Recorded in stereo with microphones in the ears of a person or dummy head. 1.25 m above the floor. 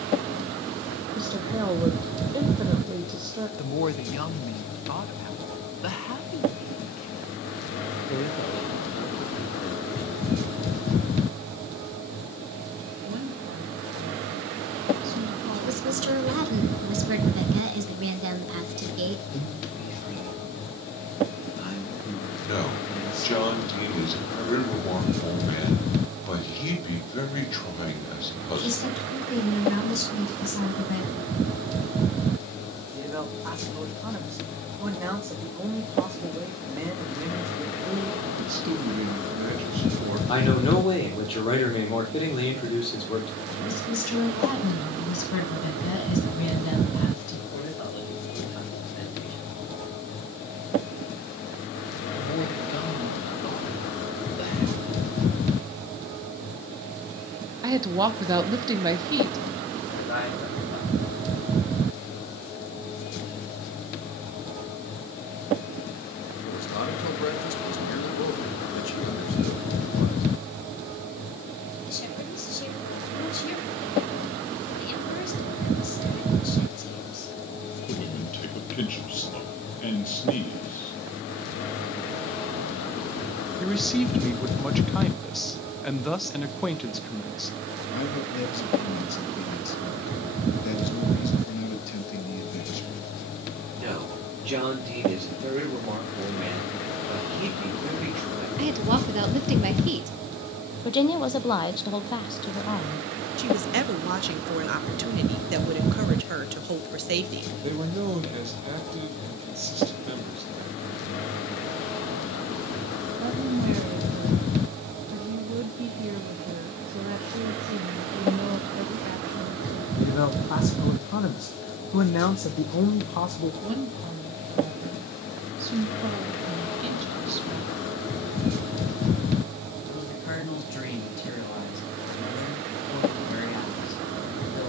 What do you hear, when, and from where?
1.1 s a woman speaking: 20° right (ahead or behind), 0.7 m
3.6 s a woman speaking: 75° left (ahead or behind), 0.5 m
8.1 s a man speaking: 40° left (ahead or behind), 0.8 m
13.1 s a woman speaking: 75° right (ahead or behind), 1.5 m
15.5 s a woman speaking: 70° right (ahead or behind), 1.3 m
19.3 s a man speaking: 45° left (ahead or behind), 3.5 m
22.4 s a man speaking: 30° left (ahead or behind), 3 m
28.6 s a woman speaking: 75° left (ahead or behind), 5 m
32.9 s a man speaking: 15° right (ahead or behind), 1.7 m
38.4 s a man speaking: 70° right (ahead or behind), 1.5 m
40.3 s a man speaking: 25° left (ahead or behind), 2.5 m
43.5 s a woman speaking: 75° left (ahead or behind), 5 m
47.5 s a man speaking: 80° left, 4.5 m
52.1 s a woman speaking: 55° left (ahead or behind), 4 m
57.6 s a woman speaking: 20° right (ahead or behind), 0.7 m
59.9 s a man speaking: 70° left (ahead or behind), 4 m
66.5 s a man speaking: 80° left, 1.3 m
71.9 s a woman speaking: 55° left (ahead or behind), 2 m
77.9 s a man speaking: 35° left (ahead or behind), 1.4 m
83.6 s a man speaking: centre (ahead or behind), 0.5 m
87.9 s a man speaking: 65° left (ahead or behind), 1.2 m
93.8 s a man speaking: 35° right (ahead or behind), 3.5 m
98.6 s a woman speaking: 40° right (ahead or behind), 0.6 m
100.8 s a woman speaking: 20° left (ahead or behind), 0.5 m
103.4 s a woman speaking: 60° right (ahead or behind), 0.7 m
107.6 s a man speaking: 30° right (ahead or behind), 1.2 m
113.2 s a woman speaking: 50° right (ahead or behind), 0.8 m
120.0 s a man speaking: 70° left (ahead or behind), 0.6 m
123.6 s a woman speaking: 35° right (ahead or behind), 1.5 m
129.9 s a man speaking: 75° left (ahead or behind), 4 m